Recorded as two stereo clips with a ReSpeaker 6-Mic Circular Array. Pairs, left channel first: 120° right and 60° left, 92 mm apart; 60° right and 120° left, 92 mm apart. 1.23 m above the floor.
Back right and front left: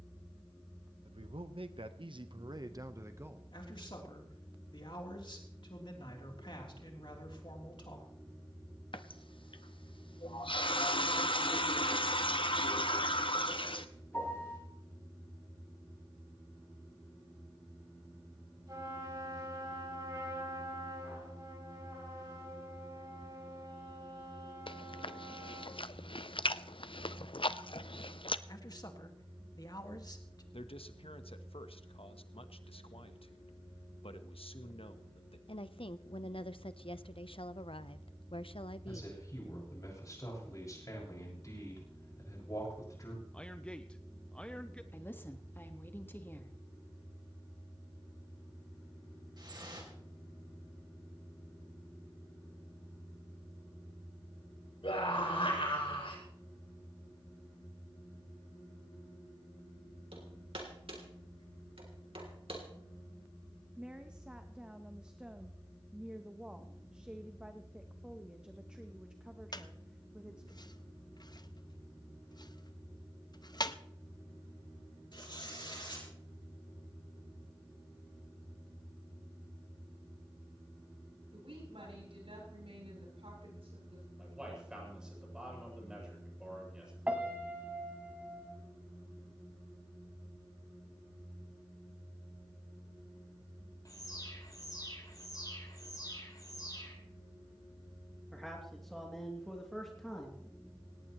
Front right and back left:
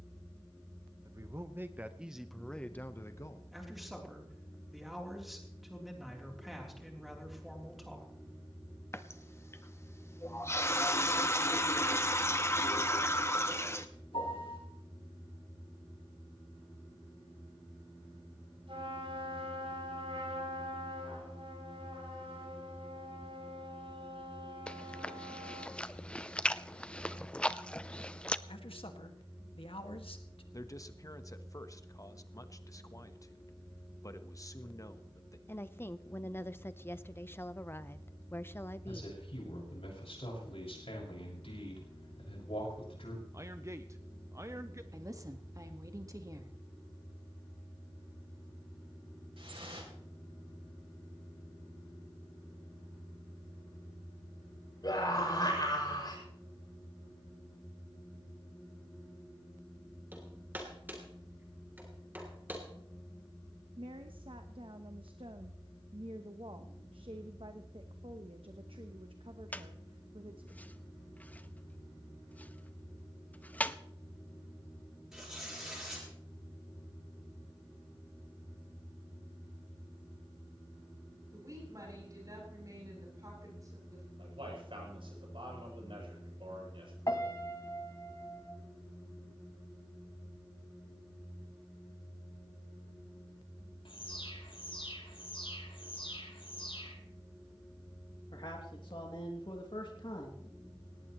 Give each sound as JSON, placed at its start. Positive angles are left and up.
{"t": 1.1, "sound": "a man speaking", "azimuth_deg": 65, "distance_m": 1.3}
{"t": 3.5, "sound": "a man speaking", "azimuth_deg": -150, "distance_m": 3.5}
{"t": 8.9, "sound": "a running tap", "azimuth_deg": -120, "distance_m": 0.9}
{"t": 14.1, "sound": "a piano", "azimuth_deg": -50, "distance_m": 8.0}
{"t": 18.7, "sound": "a trumpet", "azimuth_deg": 110, "distance_m": 8.5}
{"t": 24.7, "sound": "chewing", "azimuth_deg": -140, "distance_m": 0.5}
{"t": 28.5, "sound": "a man speaking", "azimuth_deg": -75, "distance_m": 1.9}
{"t": 30.5, "sound": "a man speaking", "azimuth_deg": -115, "distance_m": 1.1}
{"t": 35.5, "sound": "a woman speaking", "azimuth_deg": -125, "distance_m": 0.8}
{"t": 38.9, "sound": "a man speaking", "azimuth_deg": -65, "distance_m": 6.5}
{"t": 43.3, "sound": "a man speaking", "azimuth_deg": 165, "distance_m": 0.7}
{"t": 44.9, "sound": "a woman speaking", "azimuth_deg": 175, "distance_m": 1.7}
{"t": 49.4, "sound": "dripping", "azimuth_deg": 100, "distance_m": 3.5}
{"t": 54.8, "sound": "a scream", "azimuth_deg": -105, "distance_m": 6.5}
{"t": 60.1, "sound": "hammering", "azimuth_deg": 50, "distance_m": 3.0}
{"t": 63.8, "sound": "a woman speaking", "azimuth_deg": 140, "distance_m": 1.0}
{"t": 69.5, "sound": "a squeak", "azimuth_deg": -130, "distance_m": 0.6}
{"t": 75.1, "sound": "tearing paper", "azimuth_deg": -155, "distance_m": 8.5}
{"t": 81.3, "sound": "a woman speaking", "azimuth_deg": 70, "distance_m": 8.0}
{"t": 84.2, "sound": "a man speaking", "azimuth_deg": 140, "distance_m": 8.0}
{"t": 87.1, "sound": "a piano", "azimuth_deg": -15, "distance_m": 2.0}
{"t": 93.8, "sound": "an alarm", "azimuth_deg": -70, "distance_m": 5.0}
{"t": 98.3, "sound": "a man speaking", "azimuth_deg": -30, "distance_m": 2.5}